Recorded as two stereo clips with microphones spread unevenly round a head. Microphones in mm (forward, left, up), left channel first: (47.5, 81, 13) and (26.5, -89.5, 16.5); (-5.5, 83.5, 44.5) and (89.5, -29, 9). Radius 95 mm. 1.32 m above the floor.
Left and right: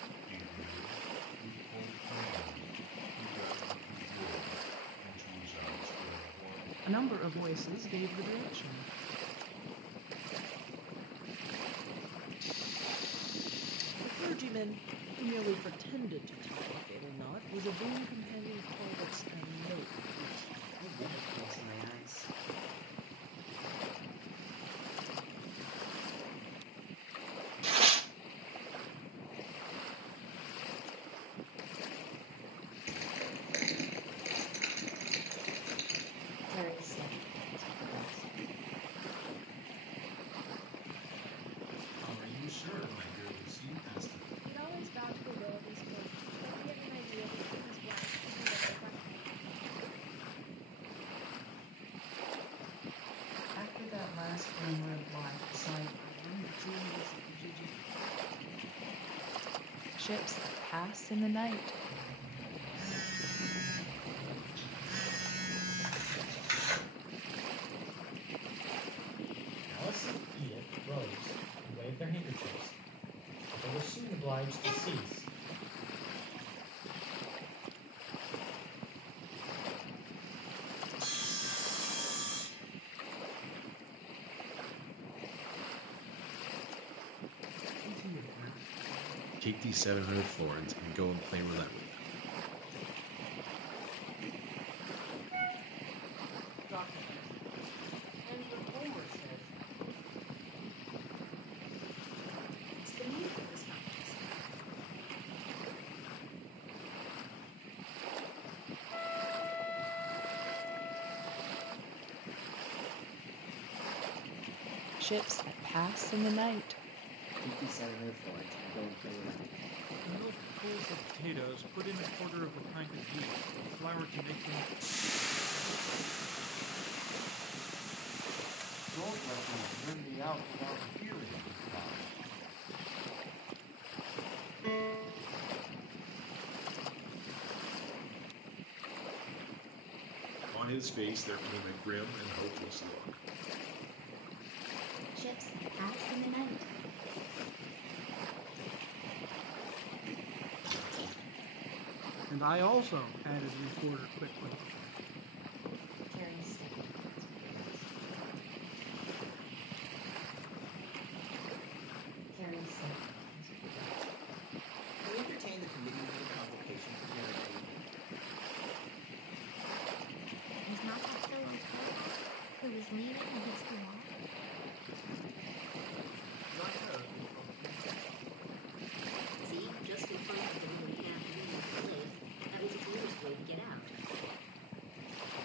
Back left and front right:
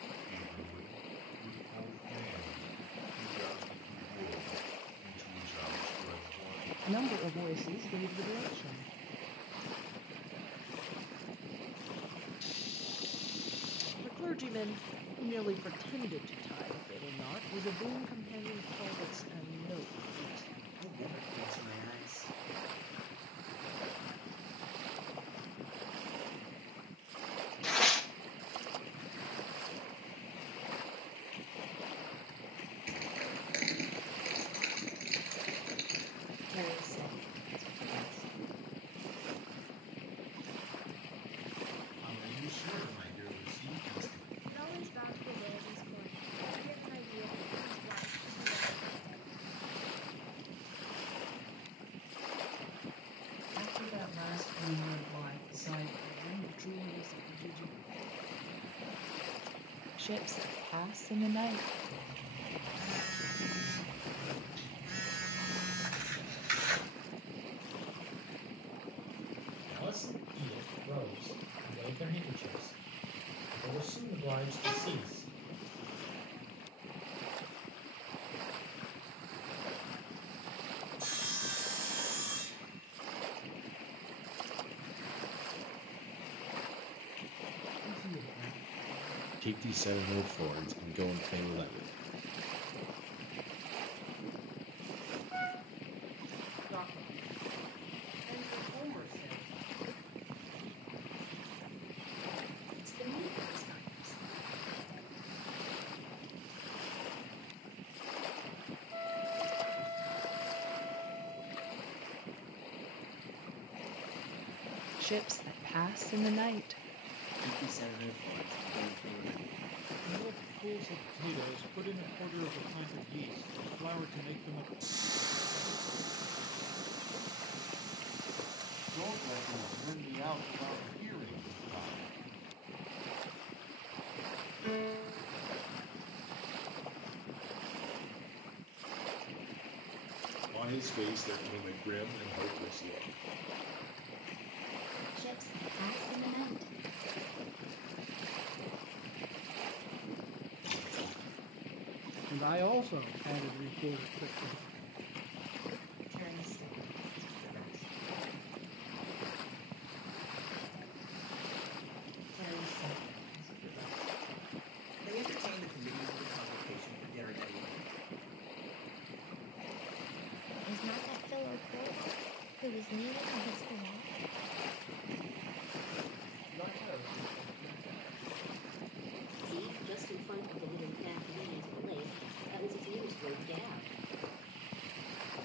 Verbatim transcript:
e including throughout the world into his outstretched arm. Number of voices gave the direction. The clergyman, who merely pretended to type, or not, was a boon companion of Talbot's and no beauty. I would have closed my eyes. Terry said, "How are you sure, my dear Lucy?" He'd always bound to obey at this point, but he had an idea that he and his wife should do that correctly. After that last glimmer of light beside Ian, the trees of Kijiji, ships that pass in the night. Alice and Edith rose and waved their handkerchiefs, but they were soon obliged to cease. Into your hat, child. Take these seven-note florins and go and play roulette with them. Socrates. And your Homer says... It's the moon that was knocked aside. Ships that pass in the night. Take these seven-note florins and go and play roulette with them. To milk coals or potatoes, put in a quarter of a pint of yeast and flour to make them... Don't let them turn me out without hearing, he cried. On his face there came a grim and hopeless look. Ships that pass in the night. And I also, added the reporter quickly. Terry studied it as he progressed. Terry studied it as he progressed. They entertained the committee for the convocation for dinner that evening. Is not that Phil O'Courtaugh, who is leaning against the wall? Like her, Miss Watson. See, just in front of the little path leading to the lake. That was his nearest way to get out.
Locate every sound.
0.3 s a man speaking: 55° right, 5.5 m
6.9 s a woman speaking: 115° right, 0.7 m
12.4 s frying: 115° left, 0.7 m
14.0 s a woman speaking: 135° right, 0.8 m
20.8 s a man speaking: 50° right, 3.5 m
27.6 s tearing paper: 150° right, 0.8 m
32.9 s crushing: 25° right, 4.5 m
36.5 s a woman speaking: 40° right, 2.5 m
42.0 s a man speaking: 5° right, 6.5 m
44.5 s a woman speaking: 50° right, 1.8 m
47.9 s tearing paper: 60° right, 3 m
53.5 s a woman speaking: 15° right, 8.5 m
56.0 s a woman speaking: 100° left, 1.1 m
60.0 s a woman speaking: 5° right, 1.2 m
61.9 s a phone buzzing: 50° right, 4 m
65.8 s tearing paper: 25° right, 6.5 m
69.7 s a man speaking: straight ahead, 6.5 m
74.6 s a violin: 65° left, 1.3 m
81.0 s sawing: 35° right, 8.5 m
87.8 s a man speaking: 140° right, 1.6 m
89.4 s a man speaking: 95° right, 1.0 m
95.3 s a flute: 150° right, 1.0 m
96.7 s a man speaking: 25° right, 5 m
102.7 s a woman speaking: 15° right, 4.5 m
108.9 s a flute: 10° left, 1.0 m
115.0 s a woman speaking: 45° right, 0.7 m
117.4 s a man speaking: 160° left, 1.4 m
120.0 s a man speaking: 100° right, 1.2 m
124.8 s frying: 5° right, 0.6 m
128.9 s a man speaking: 5° left, 3 m
134.6 s a piano: 15° right, 7.5 m
140.5 s a man speaking: 100° right, 2.5 m
145.2 s a woman speaking: 70° right, 1.4 m
150.6 s a splash: 170° right, 1.2 m
152.3 s a man speaking: 100° right, 0.7 m
156.1 s a woman speaking: 40° right, 6 m
162.3 s a woman speaking: 45° right, 4.5 m
165.0 s a man speaking: 40° right, 3.5 m
170.7 s a woman speaking: 95° left, 1.0 m
176.5 s a man speaking: 105° right, 3 m
179.4 s a woman speaking: 120° right, 3.5 m